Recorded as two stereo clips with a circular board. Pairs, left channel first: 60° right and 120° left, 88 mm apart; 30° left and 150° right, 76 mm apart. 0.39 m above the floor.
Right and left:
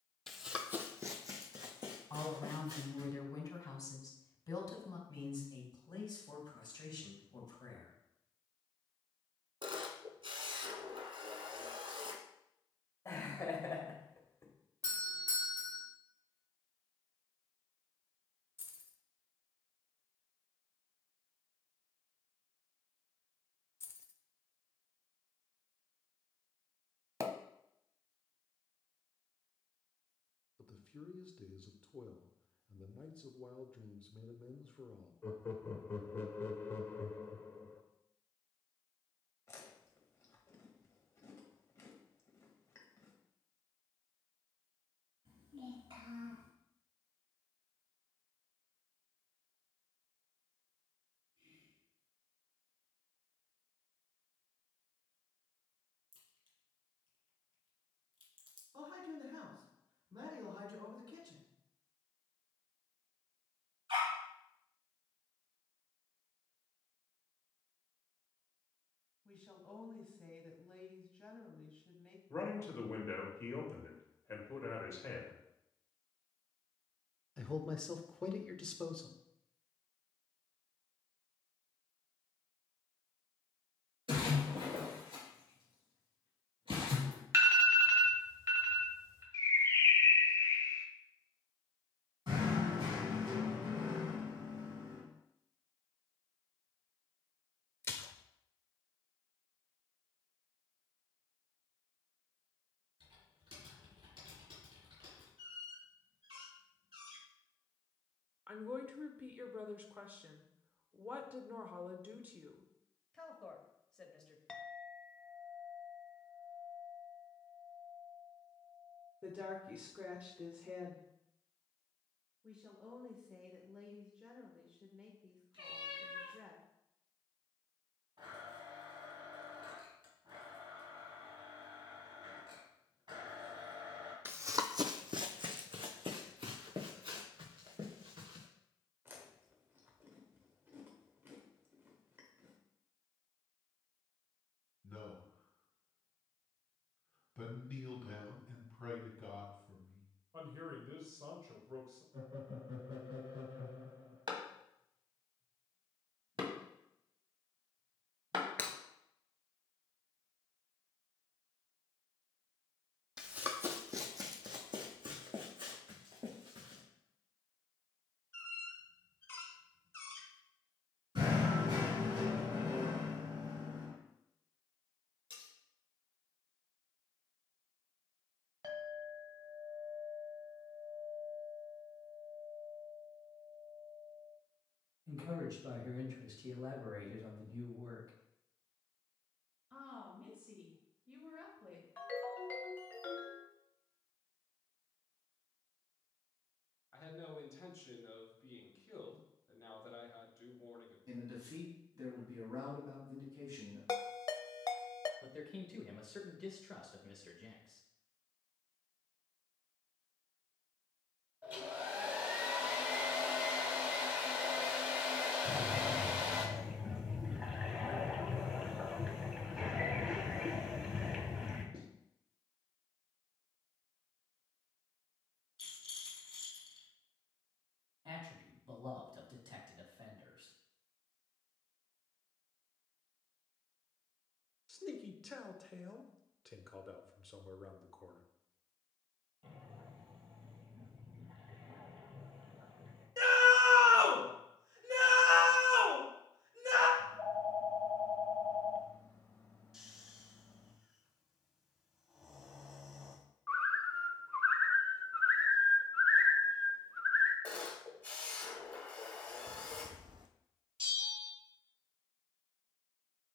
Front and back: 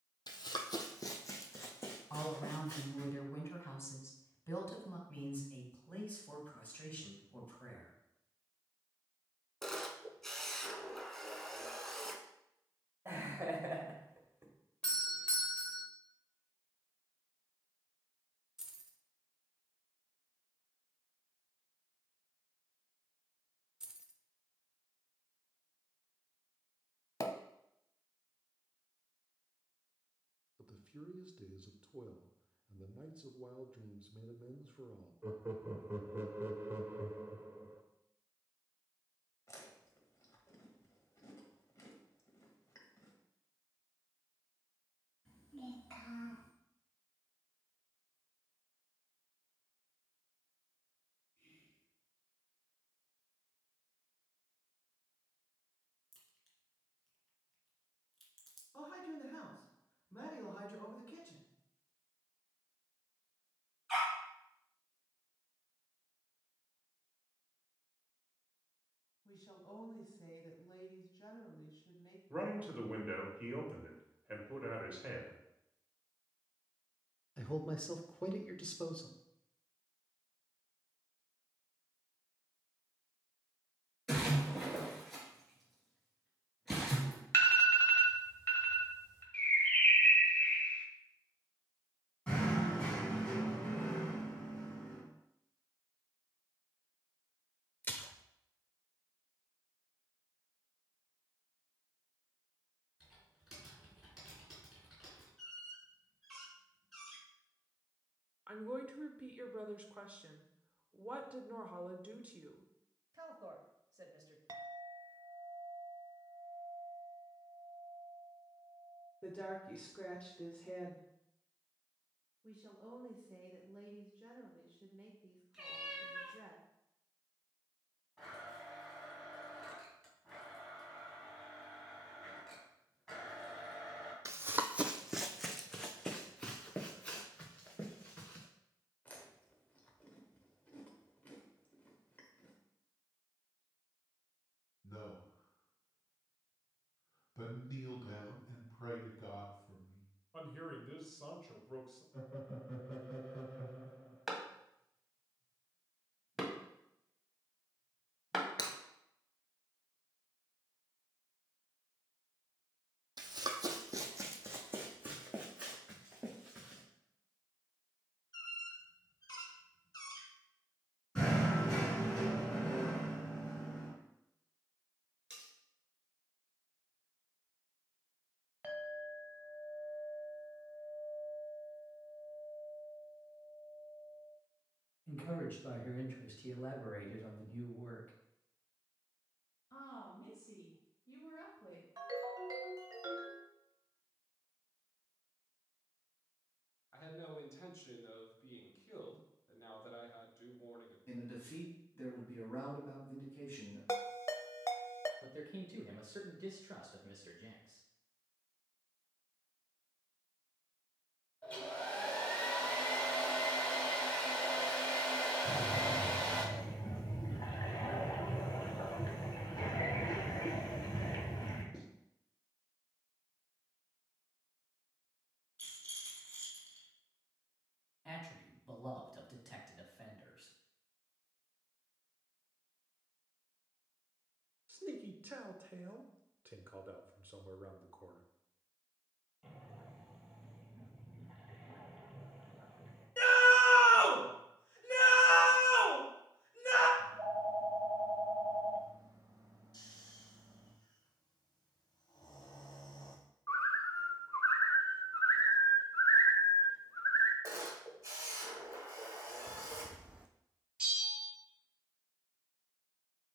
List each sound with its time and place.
0.3 s running footsteps: 25° left, 0.8 m; by 3.1 s 90° left, 3 m
2.1 s a woman speaking: 20° right, 2.5 m
5.1 s a man speaking: 35° right, 2 m
9.6 s a camera shutter: 115° left, 1.0 m
13.1 s laughter: 105° right, 1.8 m
14.8 s a doorbell: 105° left, 1.9 m
18.6 s keys jangling: 135° left, 0.8 m
23.8 s keys jangling: 80° right, 0.5 m
27.2 s a pop: 70° left, 0.6 m
30.6 s a man speaking: 110° right, 0.8 m
35.2 s laughter: 110° right, 1.0 m
39.5 s chewing: 10° right, 1.3 m
45.2 s a child speaking: 110° left, 3.5 m
51.4 s whispering: 95° left, 3 m
56.1 s a crack: 120° left, 1.9 m
58.7 s a man speaking: 95° left, 3.5 m
63.9 s a dog barking: 120° left, 4 m
69.2 s a woman speaking: 15° left, 1.9 m
72.3 s a man speaking: 90° right, 1.7 m
77.4 s a man speaking: straight ahead, 0.8 m
84.1 s a splash: 120° left, 3 m
87.3 s an alarm: 75° left, 1.3 m
89.3 s a bird: 30° right, 0.8 m
92.3 s knocking: 105° left, 2.5 m
97.8 s a splash: 15° right, 0.6 m
103.0 s typing on a keyboard: 125° left, 3.5 m
105.4 s a squeak: 115° left, 2.5 m
108.5 s a woman speaking: 165° left, 0.8 m
113.1 s a woman speaking: 140° right, 1.3 m
114.5 s a clink: 140° right, 0.6 m
119.2 s a woman speaking: 75° left, 1.1 m
122.4 s a woman speaking: straight behind, 1.3 m
125.5 s a cat meowing: 125° left, 1.8 m
128.2 s a blender: 115° left, 2.5 m
134.2 s running footsteps: straight behind, 0.6 m; by 138.4 s 95° left, 2.5 m
139.1 s chewing: 80° left, 1.3 m
144.8 s a man speaking: 10° left, 2 m
150.3 s a man speaking: 115° left, 1.4 m
152.1 s laughter: 110° left, 3 m
154.3 s a clap: 125° left, 1.5 m
158.6 s breaking glass: 5° left, 1.1 m
163.2 s running footsteps: 160° right, 1.1 m; by 166.8 s 125° left, 3 m
168.3 s a squeak: straight ahead, 1.8 m
171.2 s knocking: 110° left, 4 m
175.3 s cutlery clinking: 130° left, 3.5 m
178.6 s a clink: 145° left, 1.0 m
185.1 s a man speaking: 90° left, 2.5 m
189.7 s a woman speaking: 50° left, 1.6 m
192.0 s a ringtone: 125° right, 1.5 m
196.9 s a man speaking: 10° right, 1.8 m
201.1 s a man speaking: 85° left, 2.5 m
203.9 s a ringtone: 15° right, 0.6 m
205.2 s a man speaking: 135° right, 1.0 m
211.4 s a hair dryer: 80° left, 1.6 m
215.4 s breathing: 40° left, 1.4 m
221.7 s footsteps: 125° left, 3.5 m
225.6 s a rattle: 40° right, 2 m
228.1 s a man speaking: 120° left, 2.5 m
234.7 s a man speaking: 150° right, 0.8 m
239.4 s breathing: 125° left, 1.9 m
243.2 s a scream: 85° left, 1.5 m
247.0 s a phone ringing: 115° right, 1.1 m
249.7 s snoring: 35° left, 1.4 m
253.5 s a bird: 15° left, 0.8 m
257.4 s a camera shutter: 125° right, 1.9 m
259.5 s footsteps: 140° left, 0.7 m
260.8 s a bell: 130° left, 3 m